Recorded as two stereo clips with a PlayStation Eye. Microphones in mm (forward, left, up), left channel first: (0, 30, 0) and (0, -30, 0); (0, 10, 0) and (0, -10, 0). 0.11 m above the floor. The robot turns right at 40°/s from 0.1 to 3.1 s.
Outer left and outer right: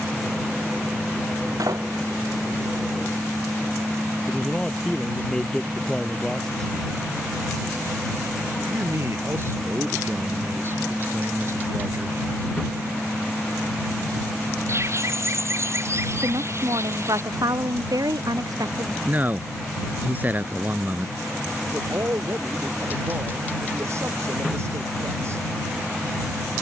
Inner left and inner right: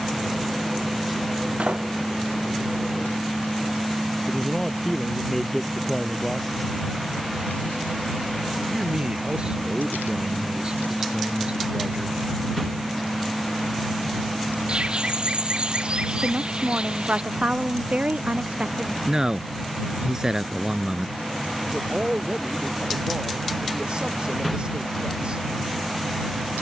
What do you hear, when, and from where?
1.6 s a door slam: 80° right; by 1.9 s 70° right (ahead or behind)
4.3 s a man speaking: 10° left (ahead or behind)
8.7 s a man speaking: 45° right (ahead or behind)
14.7 s a bird: 50° right (ahead or behind)
16.2 s a woman speaking: 85° right
19.1 s a man speaking: 30° right (ahead or behind)
21.7 s a man speaking: 50° right (ahead or behind)